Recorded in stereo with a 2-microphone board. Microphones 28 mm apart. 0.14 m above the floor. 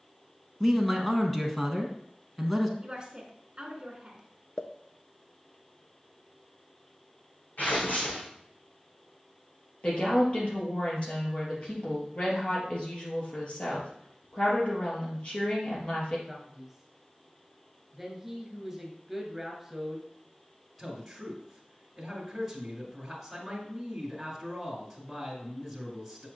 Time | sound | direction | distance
0.6 | a man speaking | 5° left (ahead or behind) | 1.1 m
2.8 | a woman speaking | 30° right (ahead or behind) | 1.7 m
4.6 | a pop | 40° left (ahead or behind) | 0.5 m
7.6 | tearing paper | 75° left (ahead or behind) | 3.5 m
9.8 | a woman speaking | 40° left (ahead or behind) | 3.5 m
16.3 | a man speaking | 5° right (ahead or behind) | 2 m
20.8 | a man speaking | 5° right (ahead or behind) | 2 m